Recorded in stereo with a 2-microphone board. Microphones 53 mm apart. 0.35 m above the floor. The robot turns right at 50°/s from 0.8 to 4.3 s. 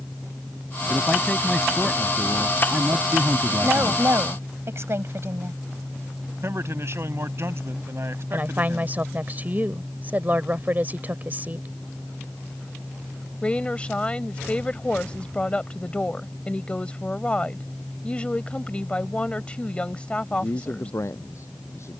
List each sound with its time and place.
0.9 s a man speaking: 145° left; by 4.0 s 60° right
3.6 s a woman speaking: 130° right; by 5.5 s 95° right
6.4 s a man speaking: 55° right (ahead or behind)
8.3 s a woman speaking: 35° right (ahead or behind)
13.4 s a woman speaking: 20° left (ahead or behind)
20.3 s a man speaking: 65° left (ahead or behind)